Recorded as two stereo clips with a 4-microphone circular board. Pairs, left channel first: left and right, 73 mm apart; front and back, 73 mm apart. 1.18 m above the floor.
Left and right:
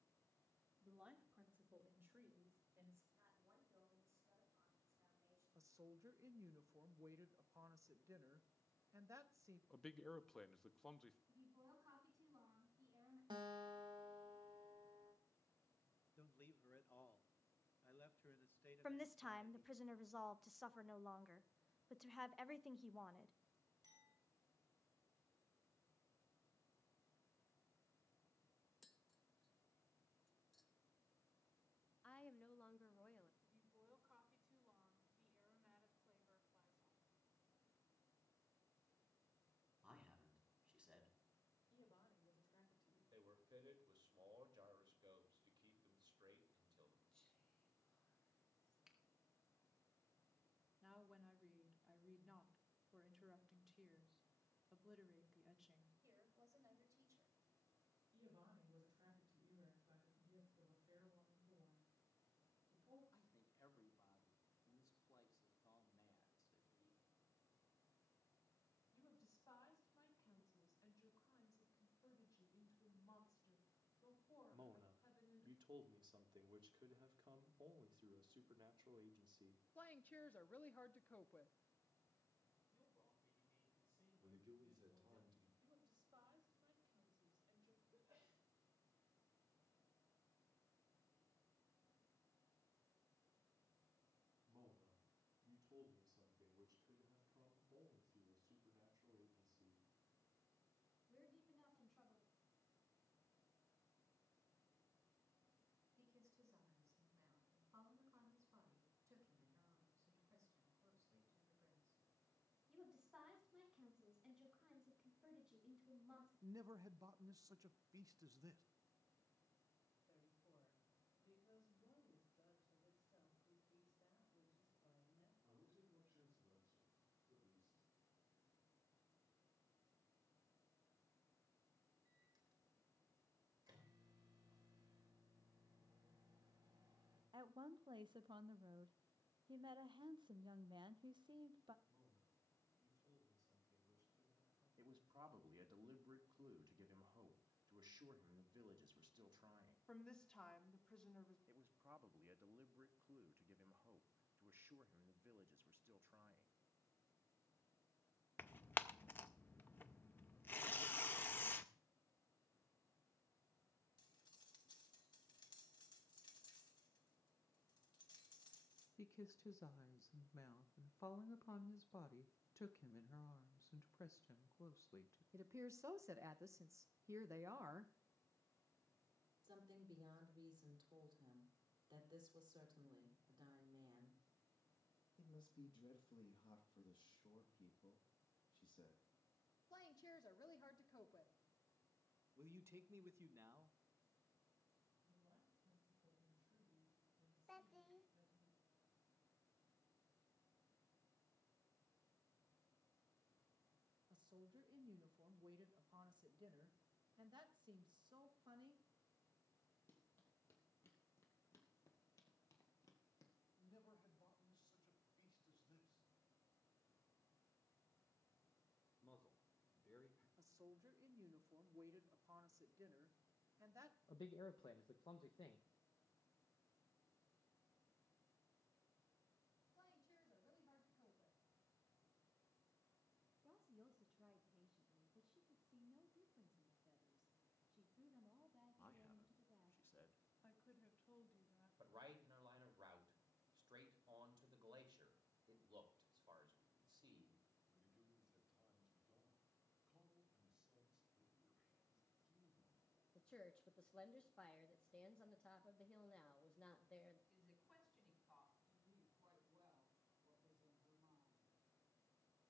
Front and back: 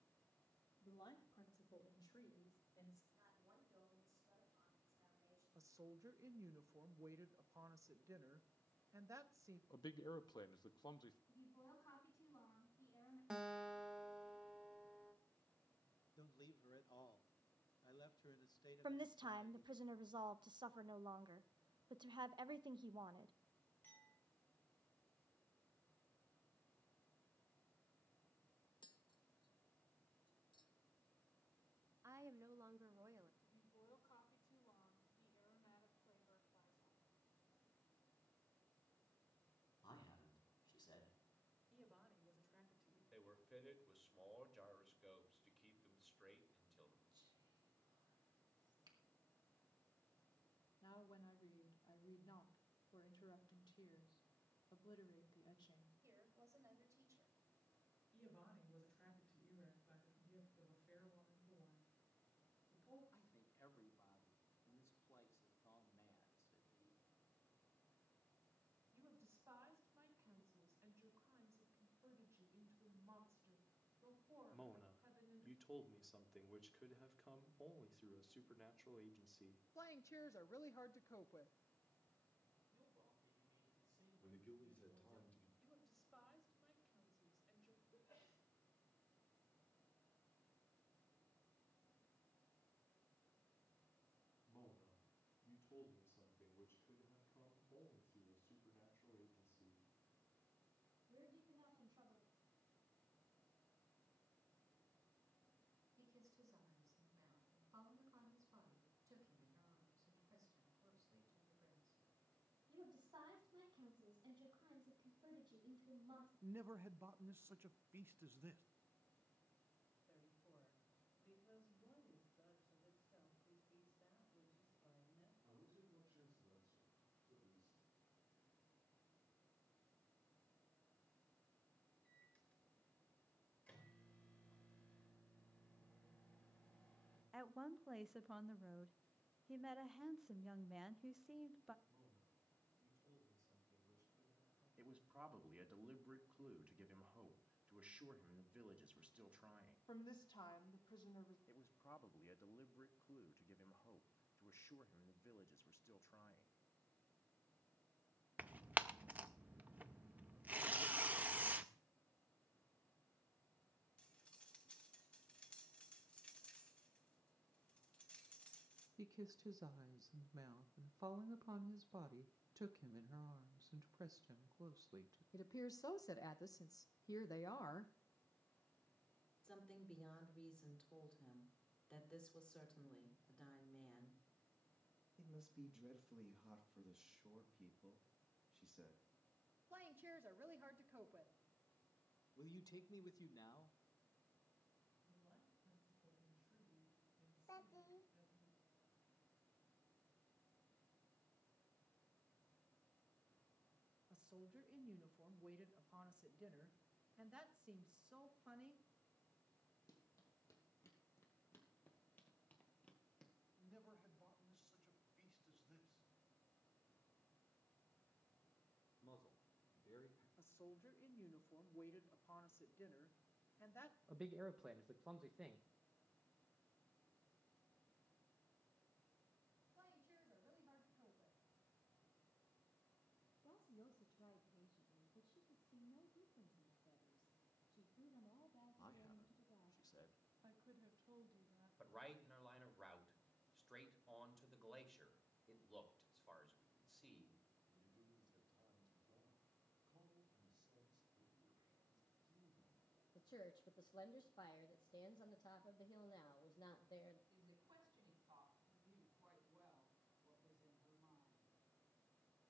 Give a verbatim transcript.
The life principle in trees is at one building stood upon its foundation. A soldier in uniform waited upon us at dinner, and that seemed... A big aeroplane is a clumsy... If you boil coffee too long, the aromat... Don't leave her at all. I left her in a state of... From this time, the prisoner resolved to suffer no longer, but to have everything he wanted. I am no longer royalist. If you boil coffee too long, the aromatic flavor flies off. I haven't, she said. Giovanni was attracted to you. They were fitted with small gyroscopes to keep them straight and tilted. Now when I read, I read not for interrupting tears. Obliterate the etching. Here was another teacher. Giovanni was attracted to Erik by the gift of a fair woman born. I think everybody in this place has gone mad, said he. You have despised my counsels, and your crimes have converted you into a monster. The horror Mona, of heaven and... you told me something which could have come only through a supernatural agency. Flying chairs are really hard to cope with. When the Gillies had time to... You have despised my counsels, and your... Mona, you told me something which could have come only through a supernatural agency. Where have you been out in trouble? He kissed his eyes and mouth, and falling upon his body, took him in her arms and pressed him closely to her breast. You have despised my counsels, and your crimes have converted you into a monster. Never had botanists such a feast as this. thirty-four. Because what is such of itself repeats that which is find that? I would take much chance to that, at least. At one place upon the road, he met a handsome young man who seemed but... It was probably a deliberate clue to give him hope, to assure him the villages were still trying. From this time, the prisoner... It was probably a deliberate clue to give him hope, to assure him the villages were still trying. He kissed his eyes and mouth, and falling upon his body, took him in her arms and pressed him closely to... It appears so, said Athos, since here they are. Something beyond reason told him that this was certainly a dying man. It must be dreadfully hot for the shore people, she said. Flying chairs are really hard to cope with. Will you take me with you now? Betty. A soldier in uniform waited upon us at dinner, and that seemed so funny. Never had botanists such a feast as this. Muzzle. Very... A soldier in uniform waited upon us at dinner, and that... A big aeroplane is a clumsy thing. Flying chairs are really hard to cope with. Graciosa tried patiently, but she could see no difference in the feathers. She threw them all back again into the bag. She said. I could have told you that. But right in our line of route, straight on to the glacier, it looked, as far as we could see, the church with the slender spire that stands on the top of the hill now was not there. In the questioning talk, he knew quite well what was in her mind.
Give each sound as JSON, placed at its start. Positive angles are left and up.
{"t": 0.8, "sound": "a woman speaking", "azimuth_deg": -10, "distance_m": 1.7}
{"t": 3.1, "sound": "a woman speaking", "azimuth_deg": -140, "distance_m": 8.0}
{"t": 5.5, "sound": "a woman speaking", "azimuth_deg": -135, "distance_m": 0.9}
{"t": 9.7, "sound": "a man speaking", "azimuth_deg": 10, "distance_m": 0.8}
{"t": 11.3, "sound": "a woman speaking", "azimuth_deg": -50, "distance_m": 8.0}
{"t": 13.3, "sound": "a guitar", "azimuth_deg": -100, "distance_m": 1.3}
{"t": 16.2, "sound": "a man speaking", "azimuth_deg": 30, "distance_m": 0.8}
{"t": 18.8, "sound": "a woman speaking", "azimuth_deg": 180, "distance_m": 0.6}
{"t": 23.8, "sound": "a clink", "azimuth_deg": -65, "distance_m": 7.0}
{"t": 28.8, "sound": "tapping", "azimuth_deg": 0, "distance_m": 0.9}
{"t": 32.0, "sound": "a woman speaking", "azimuth_deg": 155, "distance_m": 0.7}
{"t": 33.4, "sound": "a woman speaking", "azimuth_deg": -10, "distance_m": 2.5}
{"t": 39.8, "sound": "a man speaking", "azimuth_deg": -15, "distance_m": 4.0}
{"t": 41.7, "sound": "a woman speaking", "azimuth_deg": 95, "distance_m": 3.0}
{"t": 43.1, "sound": "a man speaking", "azimuth_deg": -90, "distance_m": 2.5}
{"t": 47.1, "sound": "whispering", "azimuth_deg": 170, "distance_m": 5.5}
{"t": 48.9, "sound": "a finger snap", "azimuth_deg": -170, "distance_m": 2.0}
{"t": 50.8, "sound": "a woman speaking", "azimuth_deg": -5, "distance_m": 1.6}
{"t": 56.0, "sound": "a woman speaking", "azimuth_deg": -135, "distance_m": 3.0}
{"t": 58.1, "sound": "a woman speaking", "azimuth_deg": -80, "distance_m": 10.0}
{"t": 63.1, "sound": "a man speaking", "azimuth_deg": 50, "distance_m": 2.0}
{"t": 68.9, "sound": "a woman speaking", "azimuth_deg": 130, "distance_m": 5.0}
{"t": 74.5, "sound": "a man speaking", "azimuth_deg": -90, "distance_m": 1.6}
{"t": 79.8, "sound": "a woman speaking", "azimuth_deg": 30, "distance_m": 0.8}
{"t": 82.7, "sound": "a man speaking", "azimuth_deg": 150, "distance_m": 6.0}
{"t": 84.2, "sound": "a man speaking", "azimuth_deg": -70, "distance_m": 3.0}
{"t": 85.6, "sound": "a woman speaking", "azimuth_deg": -85, "distance_m": 3.0}
{"t": 87.9, "sound": "a sneeze", "azimuth_deg": -55, "distance_m": 3.0}
{"t": 94.5, "sound": "a man speaking", "azimuth_deg": -60, "distance_m": 7.5}
{"t": 101.1, "sound": "a woman speaking", "azimuth_deg": 175, "distance_m": 6.5}
{"t": 106.0, "sound": "a woman speaking", "azimuth_deg": -140, "distance_m": 6.5}
{"t": 112.7, "sound": "a woman speaking", "azimuth_deg": -165, "distance_m": 7.5}
{"t": 116.4, "sound": "a man speaking", "azimuth_deg": -125, "distance_m": 0.5}
{"t": 120.1, "sound": "a woman speaking", "azimuth_deg": 70, "distance_m": 3.0}
{"t": 125.4, "sound": "a man speaking", "azimuth_deg": -145, "distance_m": 9.5}
{"t": 132.1, "sound": "a microwave", "azimuth_deg": -70, "distance_m": 3.5}
{"t": 137.3, "sound": "a woman speaking", "azimuth_deg": -95, "distance_m": 0.6}
{"t": 141.8, "sound": "a man speaking", "azimuth_deg": -135, "distance_m": 6.0}
{"t": 144.8, "sound": "a man speaking", "azimuth_deg": -105, "distance_m": 1.8}
{"t": 149.9, "sound": "a woman speaking", "azimuth_deg": 10, "distance_m": 1.9}
{"t": 151.5, "sound": "a man speaking", "azimuth_deg": -40, "distance_m": 0.8}
{"t": 158.4, "sound": "tearing paper", "azimuth_deg": 130, "distance_m": 0.5}
{"t": 164.0, "sound": "cutlery clinking", "azimuth_deg": 75, "distance_m": 1.4}
{"t": 169.0, "sound": "a woman speaking", "azimuth_deg": 140, "distance_m": 0.6}
{"t": 175.3, "sound": "a woman speaking", "azimuth_deg": -40, "distance_m": 0.6}
{"t": 179.4, "sound": "a woman speaking", "azimuth_deg": -75, "distance_m": 3.0}
{"t": 185.2, "sound": "a man speaking", "azimuth_deg": 100, "distance_m": 1.2}
{"t": 189.7, "sound": "a woman speaking", "azimuth_deg": 120, "distance_m": 1.4}
{"t": 192.4, "sound": "a man speaking", "azimuth_deg": -35, "distance_m": 0.8}
{"t": 195.0, "sound": "a woman speaking", "azimuth_deg": -105, "distance_m": 5.0}
{"t": 197.5, "sound": "a child speaking", "azimuth_deg": 5, "distance_m": 0.5}
{"t": 204.1, "sound": "a woman speaking", "azimuth_deg": -105, "distance_m": 1.0}
{"t": 209.9, "sound": "running footsteps", "azimuth_deg": 35, "distance_m": 3.0}
{"t": 213.6, "sound": "a man speaking", "azimuth_deg": 95, "distance_m": 3.0}
{"t": 219.0, "sound": "a man speaking", "azimuth_deg": 25, "distance_m": 1.8}
{"t": 220.4, "sound": "a woman speaking", "azimuth_deg": -55, "distance_m": 1.1}
{"t": 224.1, "sound": "a man speaking", "azimuth_deg": 100, "distance_m": 0.8}
{"t": 229.8, "sound": "a woman speaking", "azimuth_deg": 125, "distance_m": 6.5}
{"t": 233.4, "sound": "a woman speaking", "azimuth_deg": -10, "distance_m": 1.4}
{"t": 238.8, "sound": "a man speaking", "azimuth_deg": 30, "distance_m": 1.1}
{"t": 240.4, "sound": "a woman speaking", "azimuth_deg": 160, "distance_m": 1.7}
{"t": 241.8, "sound": "a man speaking", "azimuth_deg": -90, "distance_m": 3.0}
{"t": 247.7, "sound": "a man speaking", "azimuth_deg": -170, "distance_m": 3.5}
{"t": 253.2, "sound": "a woman speaking", "azimuth_deg": 15, "distance_m": 1.1}
{"t": 257.3, "sound": "a woman speaking", "azimuth_deg": 175, "distance_m": 5.0}
{"t": 258.7, "sound": "a woman speaking", "azimuth_deg": -105, "distance_m": 5.0}